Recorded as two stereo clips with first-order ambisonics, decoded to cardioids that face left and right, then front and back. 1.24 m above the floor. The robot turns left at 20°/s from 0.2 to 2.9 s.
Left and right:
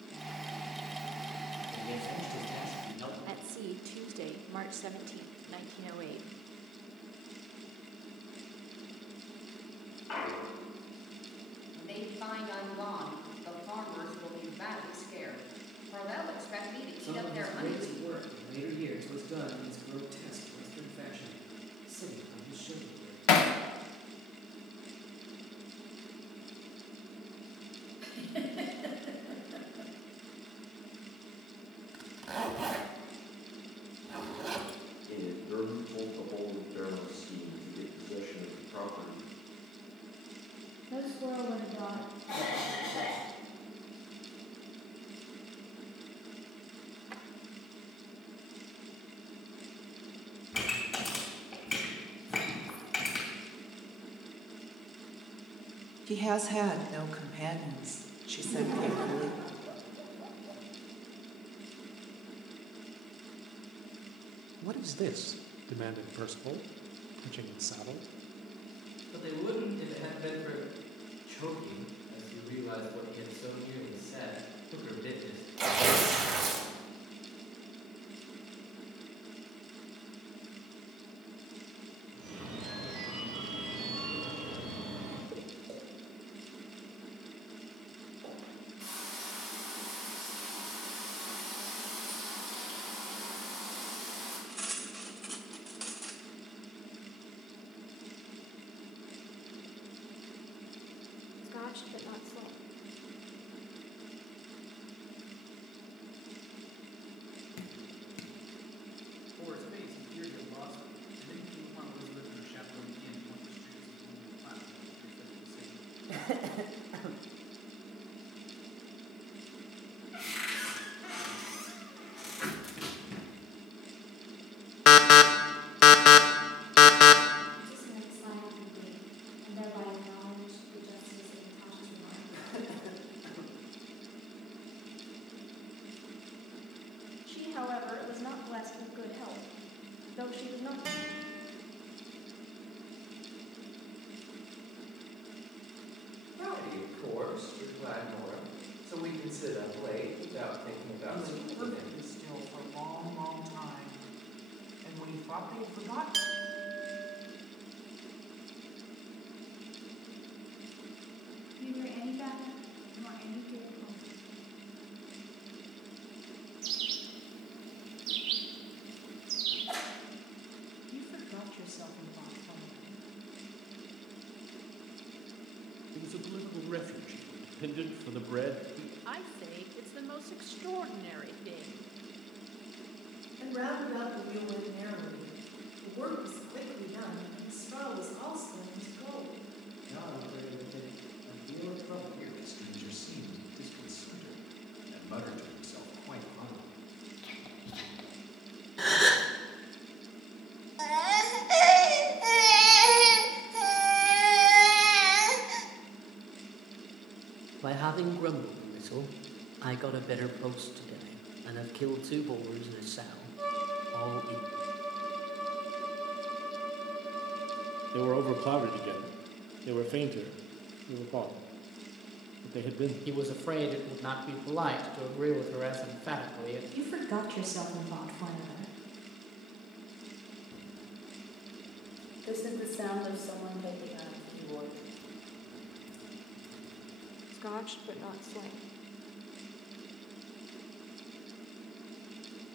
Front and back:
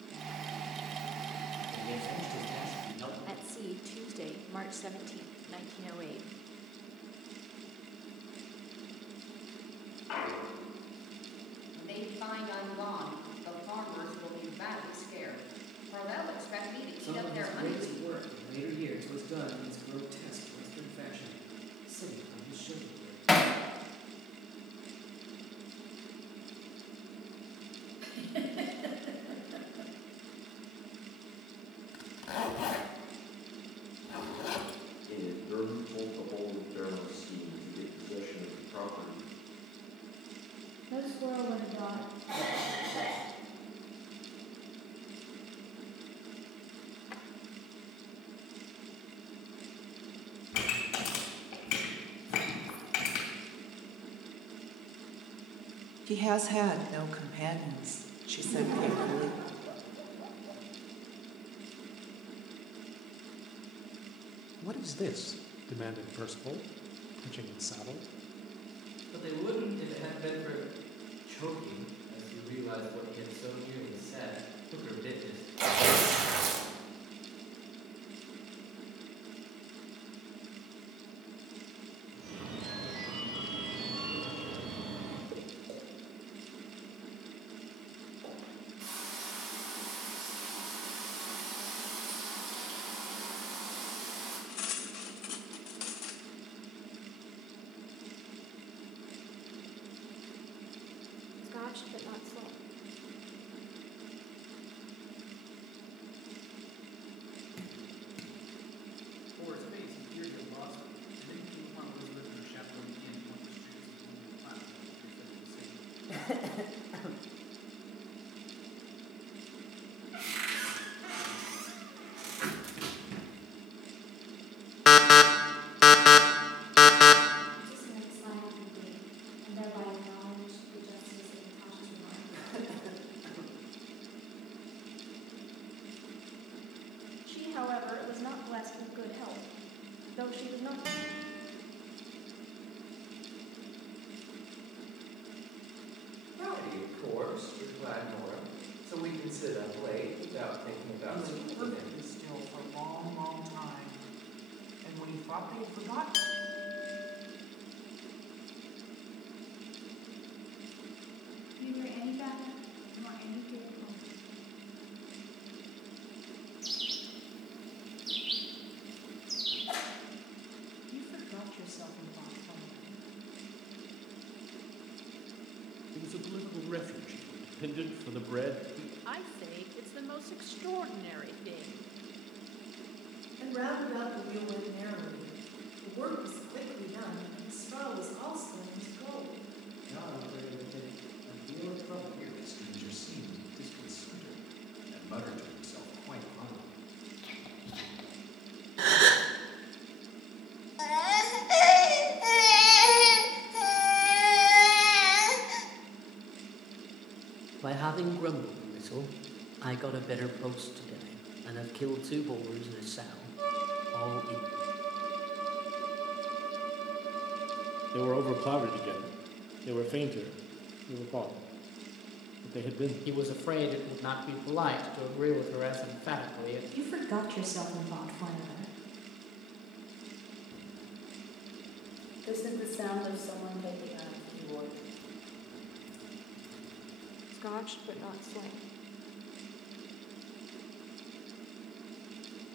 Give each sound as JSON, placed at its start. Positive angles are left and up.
{"t": 1.7, "sound": "a man speaking", "azimuth_deg": 150, "distance_m": 4.0}
{"t": 3.2, "sound": "a woman speaking", "azimuth_deg": -95, "distance_m": 0.7}
{"t": 10.1, "sound": "a clunk", "azimuth_deg": 35, "distance_m": 1.5}
{"t": 11.7, "sound": "a woman speaking", "azimuth_deg": 25, "distance_m": 3.0}
{"t": 17.0, "sound": "a man speaking", "azimuth_deg": -165, "distance_m": 2.5}
{"t": 23.3, "sound": "hammering", "azimuth_deg": 80, "distance_m": 1.1}
{"t": 28.0, "sound": "a giggle", "azimuth_deg": 175, "distance_m": 2.5}
{"t": 31.9, "sound": "a zipper", "azimuth_deg": -20, "distance_m": 1.1}
{"t": 35.1, "sound": "a man speaking", "azimuth_deg": 40, "distance_m": 1.7}
{"t": 40.9, "sound": "a woman speaking", "azimuth_deg": 170, "distance_m": 1.6}
{"t": 42.3, "sound": "a cough", "azimuth_deg": 125, "distance_m": 2.5}
{"t": 47.1, "sound": "a drawer", "azimuth_deg": -30, "distance_m": 1.0}
{"t": 50.5, "sound": "a pop", "azimuth_deg": 20, "distance_m": 2.5}
{"t": 56.1, "sound": "a woman speaking", "azimuth_deg": -170, "distance_m": 1.1}
{"t": 58.4, "sound": "laughter", "azimuth_deg": -170, "distance_m": 1.3}
{"t": 64.6, "sound": "a man speaking", "azimuth_deg": -75, "distance_m": 0.6}
{"t": 69.1, "sound": "a man speaking", "azimuth_deg": 130, "distance_m": 4.5}
{"t": 75.6, "sound": "tearing paper", "azimuth_deg": -165, "distance_m": 1.9}
{"t": 82.1, "sound": "a phone ringing", "azimuth_deg": -160, "distance_m": 3.5}
{"t": 85.3, "sound": "footsteps", "azimuth_deg": -170, "distance_m": 3.0}
{"t": 88.8, "sound": "frying", "azimuth_deg": 150, "distance_m": 5.5}
{"t": 94.5, "sound": "cutlery clinking", "azimuth_deg": 0, "distance_m": 0.6}
{"t": 101.4, "sound": "a woman speaking", "azimuth_deg": 130, "distance_m": 1.0}
{"t": 107.6, "sound": "dripping", "azimuth_deg": 100, "distance_m": 1.0}
{"t": 109.4, "sound": "a man speaking", "azimuth_deg": 35, "distance_m": 2.0}
{"t": 116.1, "sound": "laughter", "azimuth_deg": -75, "distance_m": 0.8}
{"t": 120.1, "sound": "a cupboard door", "azimuth_deg": 160, "distance_m": 1.0}
{"t": 124.9, "sound": "an alarm", "azimuth_deg": 60, "distance_m": 0.6}
{"t": 127.6, "sound": "a woman speaking", "azimuth_deg": 140, "distance_m": 5.5}
{"t": 132.3, "sound": "laughter", "azimuth_deg": 125, "distance_m": 2.5}
{"t": 137.3, "sound": "a woman speaking", "azimuth_deg": 170, "distance_m": 1.8}
{"t": 140.8, "sound": "a guitar", "azimuth_deg": -155, "distance_m": 3.5}
{"t": 146.4, "sound": "a woman speaking", "azimuth_deg": 180, "distance_m": 4.0}
{"t": 151.1, "sound": "a woman speaking", "azimuth_deg": -175, "distance_m": 2.0}
{"t": 156.1, "sound": "a clink", "azimuth_deg": -20, "distance_m": 1.2}
{"t": 161.6, "sound": "a woman speaking", "azimuth_deg": 10, "distance_m": 2.0}
{"t": 166.6, "sound": "a bird", "azimuth_deg": -100, "distance_m": 0.7}
{"t": 169.5, "sound": "a crack", "azimuth_deg": 0, "distance_m": 1.1}
{"t": 170.9, "sound": "a woman speaking", "azimuth_deg": 60, "distance_m": 1.9}
{"t": 175.9, "sound": "a man speaking", "azimuth_deg": -115, "distance_m": 0.7}
{"t": 179.1, "sound": "a woman speaking", "azimuth_deg": -145, "distance_m": 0.7}
{"t": 183.4, "sound": "a woman speaking", "azimuth_deg": 160, "distance_m": 5.0}
{"t": 189.9, "sound": "a man speaking", "azimuth_deg": 70, "distance_m": 2.0}
{"t": 192.2, "sound": "a man speaking", "azimuth_deg": 65, "distance_m": 2.5}
{"t": 197.2, "sound": "whispering", "azimuth_deg": 45, "distance_m": 1.3}
{"t": 198.8, "sound": "a gasp", "azimuth_deg": 180, "distance_m": 0.9}
{"t": 200.8, "sound": "a baby crying", "azimuth_deg": -40, "distance_m": 0.6}
{"t": 207.6, "sound": "a man speaking", "azimuth_deg": -110, "distance_m": 0.9}
{"t": 213.4, "sound": "a violin", "azimuth_deg": -170, "distance_m": 4.0}
{"t": 217.9, "sound": "a man speaking", "azimuth_deg": -90, "distance_m": 0.7}
{"t": 223.1, "sound": "a man speaking", "azimuth_deg": -5, "distance_m": 1.0}
{"t": 226.7, "sound": "a woman speaking", "azimuth_deg": -135, "distance_m": 1.8}
{"t": 230.5, "sound": "typing on a keyboard", "azimuth_deg": 40, "distance_m": 1.9}
{"t": 237.3, "sound": "a woman speaking", "azimuth_deg": 40, "distance_m": 0.7}